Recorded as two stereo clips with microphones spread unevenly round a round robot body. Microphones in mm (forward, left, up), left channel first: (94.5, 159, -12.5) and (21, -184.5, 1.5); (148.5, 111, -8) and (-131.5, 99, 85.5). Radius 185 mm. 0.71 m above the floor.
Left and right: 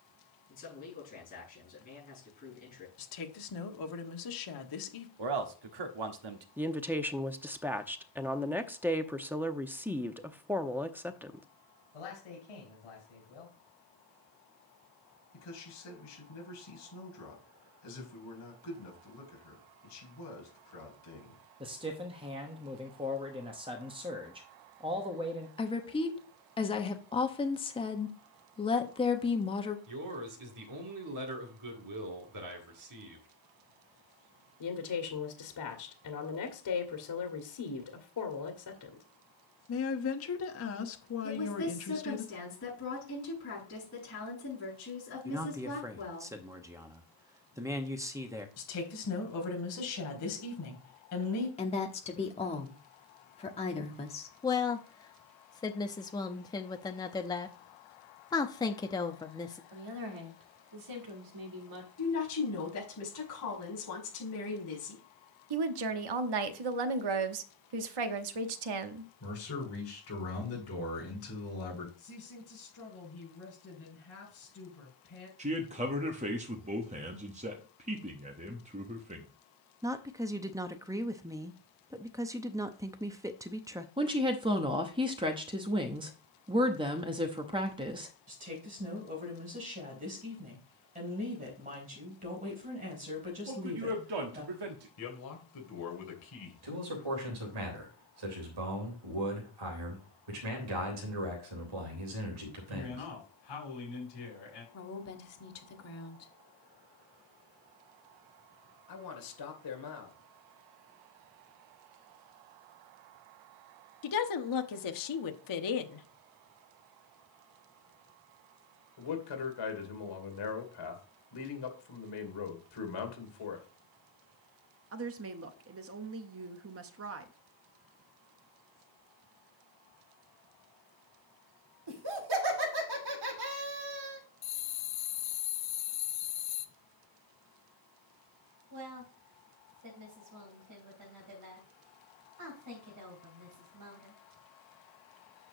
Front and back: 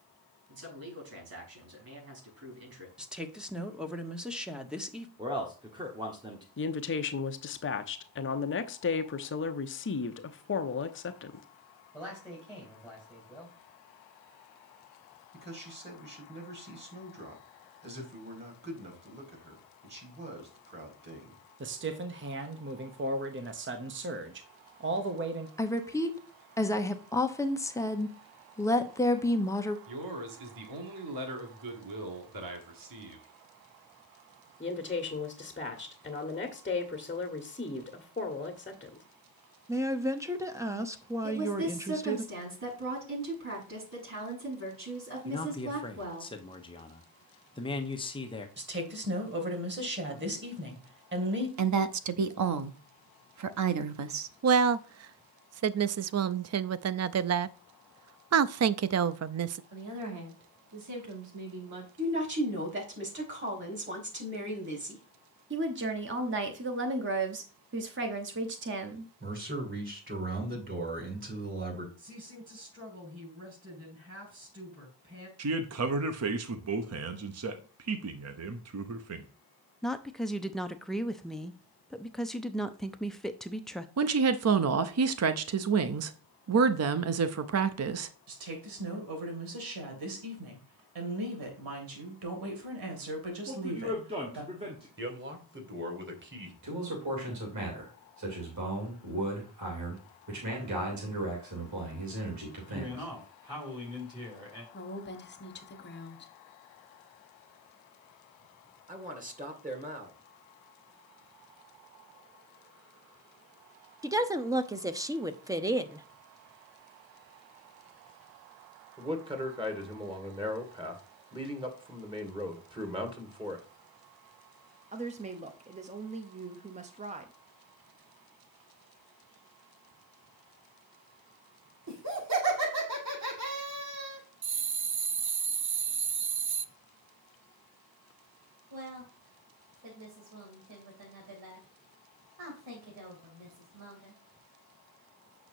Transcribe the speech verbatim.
In some legal transactions, a man has to prove interest. Just take this note over to Missus Shadd this evening. Or else, the Kirk wants them to... The invitation was dispatched, and on the next day, Priscilla received a formal acceptance. The last day came, and the last day will. Because she said we should never see Snowdrop, as if we were not good enough to look at her, and she was the proud thing. The stiffened hand moving forward in a sudden surge, all the weight in... I repeat, as I have often said, let there be moder... Yours is the only letter of goodwill that I have received. The invitation was dispatched, and on the next day Priscilla received a formal acceptance. May I venture to ask why you are interested... It was this circumstance that brought into practice the talents and virtues of Missus Blackwell. Do not be afraid, said Morgiana. The man you see there... Just take this note over to Missus Shadd this evening, and me... And that's to be all, for either of us. Well, said Missus Wilmington with another laugh, I'll think it over, Miss... On the other hand, the symptoms may be much... Do not you know that Mister Collins wants to marry Lizzie? He would journey all night through the lemon groves, whose fragrance reached him. Mercer reached around the door into the laboratory. Ceasing to struggle, he rested in half stupor, pant... She had covered her face with both hands and sat peeping at him through her fingers. Not because you did not agree with me, but because you did not think me fit to be trusted. When she had flown off, he stretched his wings, whirred them as if for practice. Just take this note over to Missus Shadd this evening, and leave it, mind you. Don't wait for an answer, but just what leave it. What would you have done to prevent it? He unlocked the door with a key. Tools are portions of matter, such as bone, wood, iron, which man guides and directs in applying his energy to things. He ran off, howling in terror, and... Raoul bent his knee to the ground. I want to stop their mouth. She doesn't look as if she would fit in. The woodcutter guided him along a narrow path leading up from the main road through mountain forest. Others may look. It is only you who must ride. Well, said Missus Wilmington with another laugh, I'll think it over, Missus Munger.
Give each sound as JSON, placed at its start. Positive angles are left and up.
{"t": 0.5, "sound": "a man speaking", "azimuth_deg": 145, "distance_m": 6.0}
{"t": 3.0, "sound": "a woman speaking", "azimuth_deg": 85, "distance_m": 1.6}
{"t": 5.2, "sound": "a man speaking", "azimuth_deg": -95, "distance_m": 1.4}
{"t": 6.6, "sound": "a woman speaking", "azimuth_deg": -15, "distance_m": 0.8}
{"t": 11.9, "sound": "a man speaking", "azimuth_deg": 95, "distance_m": 4.0}
{"t": 15.3, "sound": "a man speaking", "azimuth_deg": 125, "distance_m": 4.5}
{"t": 21.6, "sound": "a man speaking", "azimuth_deg": -160, "distance_m": 1.0}
{"t": 25.6, "sound": "a woman speaking", "azimuth_deg": 25, "distance_m": 1.1}
{"t": 29.9, "sound": "a man speaking", "azimuth_deg": -145, "distance_m": 1.8}
{"t": 34.6, "sound": "a woman speaking", "azimuth_deg": 60, "distance_m": 1.8}
{"t": 39.7, "sound": "a woman speaking", "azimuth_deg": 85, "distance_m": 1.1}
{"t": 41.2, "sound": "a woman speaking", "azimuth_deg": 140, "distance_m": 6.5}
{"t": 45.2, "sound": "a man speaking", "azimuth_deg": -20, "distance_m": 1.1}
{"t": 48.6, "sound": "a woman speaking", "azimuth_deg": 130, "distance_m": 3.5}
{"t": 51.6, "sound": "a woman speaking", "azimuth_deg": 150, "distance_m": 0.9}
{"t": 54.4, "sound": "a woman speaking", "azimuth_deg": 150, "distance_m": 0.6}
{"t": 59.7, "sound": "a woman speaking", "azimuth_deg": -135, "distance_m": 2.5}
{"t": 62.0, "sound": "a woman speaking", "azimuth_deg": 130, "distance_m": 5.0}
{"t": 65.5, "sound": "a woman speaking", "azimuth_deg": -115, "distance_m": 0.9}
{"t": 69.2, "sound": "a man speaking", "azimuth_deg": 135, "distance_m": 6.5}
{"t": 72.0, "sound": "a woman speaking", "azimuth_deg": 135, "distance_m": 7.0}
{"t": 75.4, "sound": "a man speaking", "azimuth_deg": -160, "distance_m": 1.0}
{"t": 79.8, "sound": "a woman speaking", "azimuth_deg": -30, "distance_m": 0.6}
{"t": 84.0, "sound": "a woman speaking", "azimuth_deg": -170, "distance_m": 0.7}
{"t": 88.3, "sound": "a woman speaking", "azimuth_deg": -175, "distance_m": 4.0}
{"t": 93.5, "sound": "a man speaking", "azimuth_deg": -95, "distance_m": 1.3}
{"t": 95.0, "sound": "a man speaking", "azimuth_deg": 130, "distance_m": 2.5}
{"t": 96.6, "sound": "a man speaking", "azimuth_deg": -130, "distance_m": 3.5}
{"t": 102.7, "sound": "a man speaking", "azimuth_deg": 105, "distance_m": 5.0}
{"t": 104.7, "sound": "a woman speaking", "azimuth_deg": 35, "distance_m": 1.7}
{"t": 108.9, "sound": "a man speaking", "azimuth_deg": 115, "distance_m": 2.5}
{"t": 114.0, "sound": "a woman speaking", "azimuth_deg": 95, "distance_m": 1.0}
{"t": 119.0, "sound": "a man speaking", "azimuth_deg": 105, "distance_m": 2.5}
{"t": 124.9, "sound": "a woman speaking", "azimuth_deg": -95, "distance_m": 0.9}
{"t": 131.9, "sound": "laughter", "azimuth_deg": -130, "distance_m": 2.0}
{"t": 134.4, "sound": "a bell", "azimuth_deg": 120, "distance_m": 0.7}
{"t": 138.7, "sound": "a woman speaking", "azimuth_deg": -145, "distance_m": 3.5}